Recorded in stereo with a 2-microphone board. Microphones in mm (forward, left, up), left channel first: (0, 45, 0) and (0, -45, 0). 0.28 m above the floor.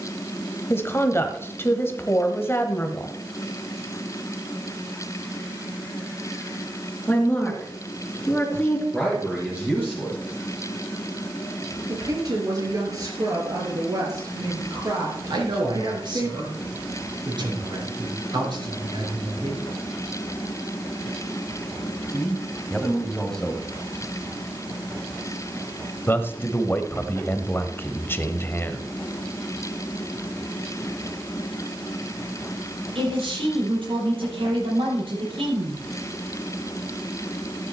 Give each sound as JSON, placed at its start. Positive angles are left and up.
{"t": 0.7, "sound": "a woman speaking", "side_deg": 25, "distance_m": 1.4}
{"t": 7.1, "sound": "a woman speaking", "side_deg": 10, "distance_m": 4.0}
{"t": 8.9, "sound": "a man speaking", "side_deg": -5, "distance_m": 5.5}
{"t": 11.9, "sound": "a woman speaking", "side_deg": -40, "distance_m": 5.0}
{"t": 15.3, "sound": "a man speaking", "side_deg": -60, "distance_m": 5.5}
{"t": 22.1, "sound": "a man speaking", "side_deg": 5, "distance_m": 1.9}
{"t": 26.1, "sound": "a man speaking", "side_deg": 25, "distance_m": 1.0}
{"t": 33.0, "sound": "a man speaking", "side_deg": -80, "distance_m": 7.5}